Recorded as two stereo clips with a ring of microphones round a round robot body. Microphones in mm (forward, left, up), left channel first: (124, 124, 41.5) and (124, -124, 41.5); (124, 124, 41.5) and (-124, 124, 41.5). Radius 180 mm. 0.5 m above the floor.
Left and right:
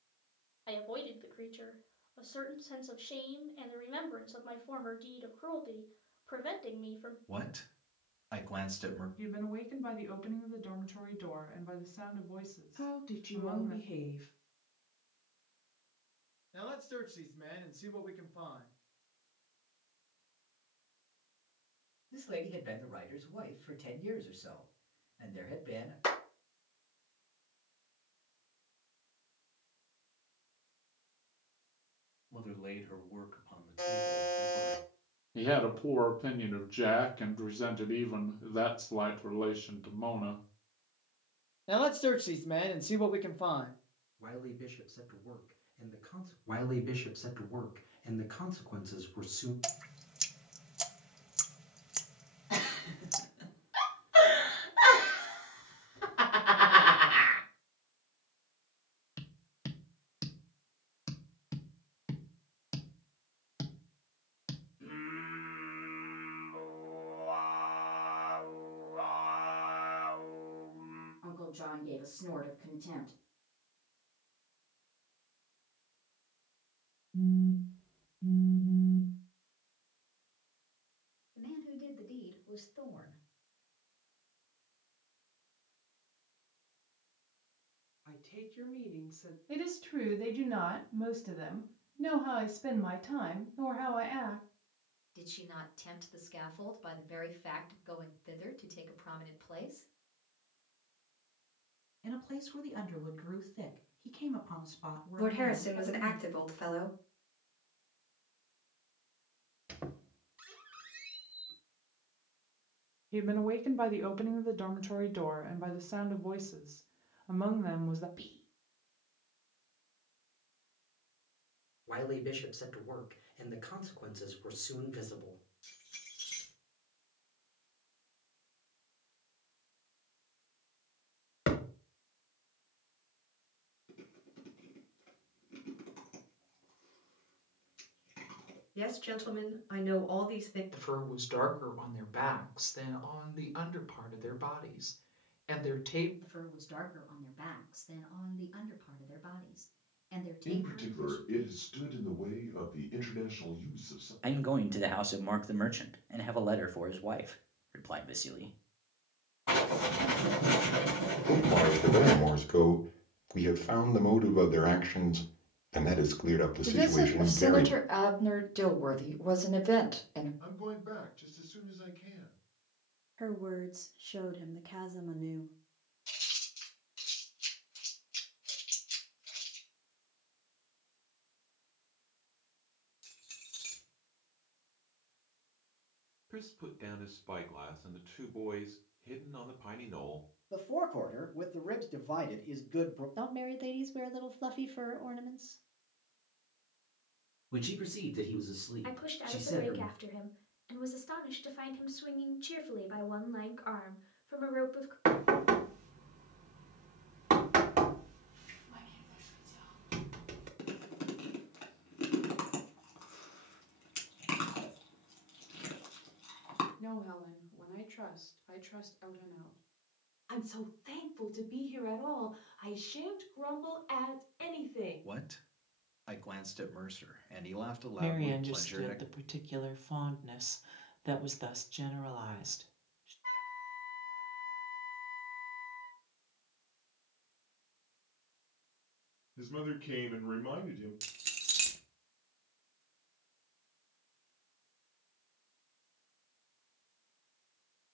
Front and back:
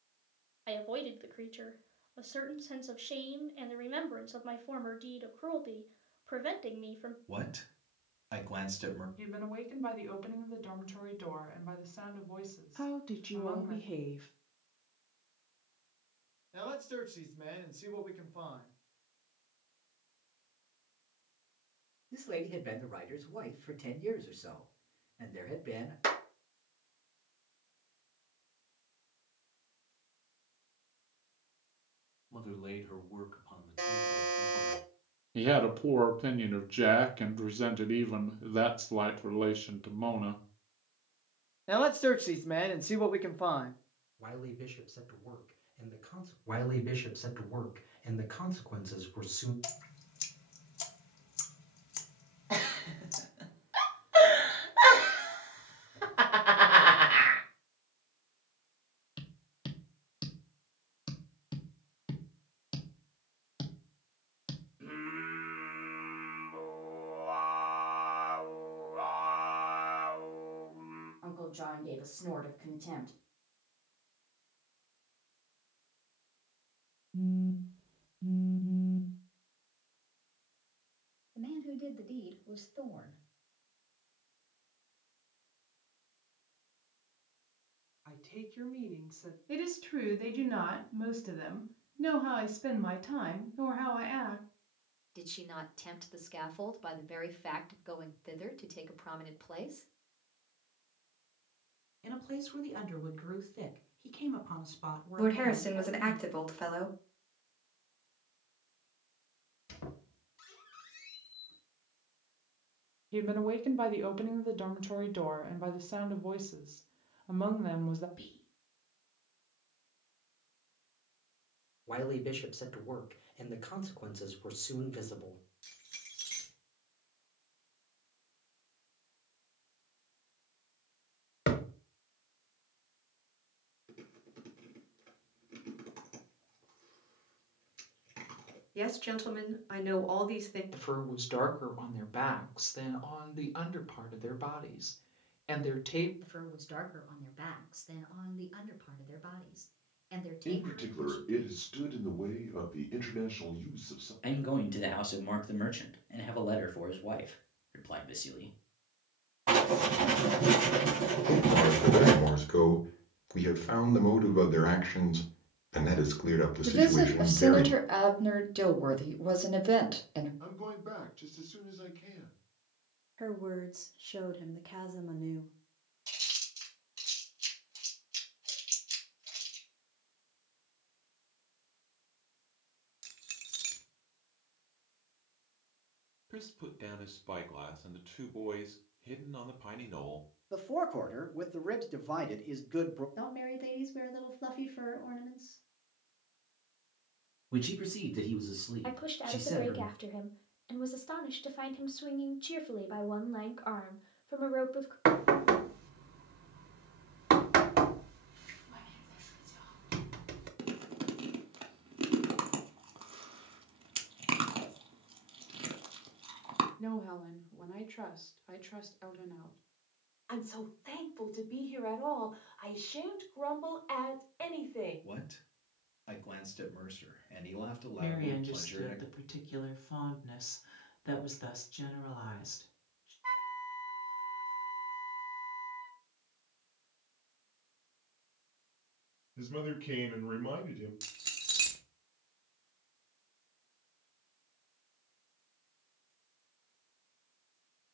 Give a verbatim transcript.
I avoided the creature, a certain sense of shame and the remembrance of my former deed of cruelty preventing me from. What? I glanced at Marie. He had been awakened by the opening of the dormitory door and by the sound of voices. How did you all them... behave? Now let's search these men and see what we can find. This lady had been the writer's wife for ten years or so, and there had been... Mother laid her work upon the table. He had a poor opinion of Jack and resented even that slight relation to Mona. Now let's search these men and see what we can find. Wiley Bishop set to work, and the conse- Wiley Bishop set to work, and the consequences were soon. Uncle John gave a snort of contempt. The man who did the deed was Thorn. I take your meaning, said. It is true they do not, most of them, know how I spend my time, nor how I act. Did she not tempt the scaffold by the very fact of going thither to take a prominent place? In a place where the underwood grew thick, he came upon a spot where... Lord Harrison was an active old fellow. He had been awakened by the opening of the dormitory door and by the sound of voices. Among them was that bee. Wiley Bishop set to work, and the consequences were soon visible. Yes, gentlemen, I know all these things. The fur was darker on their backs than on the under part of their bodies, and their tape. The fur was darker on their backs than on the under part of their bodies, and their tape. In particular, it has stood in the way of the international use of. Some- I'm going to the house of Mark the merchant and have a letter for his wife, replied Vasily. Templars developed Morse code. We have found the motive of their actions, and that has cleared up the, the situation. The visit of Senator Abner Dilworthy was an event in her. I'm going back just as soon as I can. Her words showed him the chasm anew. Chris put down his spyglass, and the two boys, hidden on the piney knoll. The forequarter, with the ribs divided, is good bro- Don't married ladies wear little fluffy fur ornaments? When she perceived that he was asleep, I pushed out of the brake her... after him, and was astonished to find him swinging cheerfully by one lank arm from a rope of... No, Helen, when I trust, I trust out and out. I'm so thankful to be here at all. I shan't grumble at anything. What? I glanced at Mercer, and he laughed aloud Mary with understood pleasure. The particular fondness that was thus generalized. His mother came and reminded him.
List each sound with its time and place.
0.7 s a woman speaking: 145° left, 1.1 m
7.3 s a man speaking: 170° left, 1.2 m
9.2 s a woman speaking: 85° left, 3 m
12.8 s a woman speaking: 85° left, 0.8 m
16.5 s a man speaking: 125° left, 2 m
22.1 s a man speaking: 120° left, 3.5 m
26.0 s a clap: 125° left, 4 m
32.3 s a man speaking: 55° left, 1.4 m
33.8 s a buzzer: 125° left, 1.6 m
35.4 s a man speaking: 150° left, 0.7 m
41.7 s a man speaking: 75° left, 0.7 m
44.2 s a man speaking: 125° left, 3 m
46.5 s a man speaking: 80° left, 2.5 m
49.6 s dripping: straight ahead, 0.6 m
52.5 s a giggle: 100° left, 2.5 m
59.2 s tapping: 30° left, 0.8 m
64.8 s singing: 95° left, 2.5 m
71.2 s a woman speaking: 100° left, 2.5 m
77.1 s a phone buzzing: 170° left, 0.7 m
81.3 s a woman speaking: 115° left, 3 m
88.0 s a woman speaking: 105° left, 4 m
89.5 s a woman speaking: 165° right, 0.9 m
95.2 s a woman speaking: 85° left, 1.6 m
102.0 s a woman speaking: 130° left, 2.5 m
105.2 s a woman speaking: 85° left, 1.8 m
109.7 s a squeak: 5° right, 0.9 m
113.1 s a woman speaking: 150° right, 0.7 m
118.2 s whispering: 15° right, 1.5 m
121.9 s a man speaking: 65° left, 1.7 m
125.6 s keys jangling: 125° left, 3.5 m
131.5 s a thud: 50° left, 1.5 m
133.9 s chewing: 105° left, 3.5 m
138.8 s a woman speaking: 135° left, 1.6 m
140.7 s a woman speaking: 65° left, 1.8 m
146.2 s a woman speaking: 130° left, 2.5 m
150.4 s a man speaking: 80° left, 1.5 m
154.2 s a man speaking: 20° right, 0.9 m
159.5 s writing: 120° left, 2.5 m
161.3 s a man speaking: 35° left, 1.6 m
166.7 s a woman speaking: 150° left, 1.1 m
170.4 s a man speaking: 120° left, 4 m
173.2 s a woman speaking: 135° right, 0.7 m
176.1 s chewing: 105° left, 3.5 m
183.0 s keys jangling: 155° left, 0.7 m
186.3 s a man speaking: 160° right, 0.7 m
190.5 s a man speaking: 90° left, 1.2 m
193.2 s a woman speaking: 30° right, 1.0 m
197.5 s a man speaking: 110° left, 4 m
198.8 s a woman speaking: 70° left, 1.5 m
205.1 s knocking: 145° right, 0.5 m
210.6 s chewing: 110° left, 0.9 m
216.8 s a woman speaking: 85° left, 1.8 m
220.3 s a woman speaking: 80° left, 2.5 m
225.0 s a man speaking: 5° left, 1.0 m
228.0 s a woman speaking: 30° right, 1.2 m
233.2 s a flute: 95° left, 1.6 m
239.4 s a man speaking: 125° left, 3 m
241.0 s keys jangling: 125° right, 0.5 m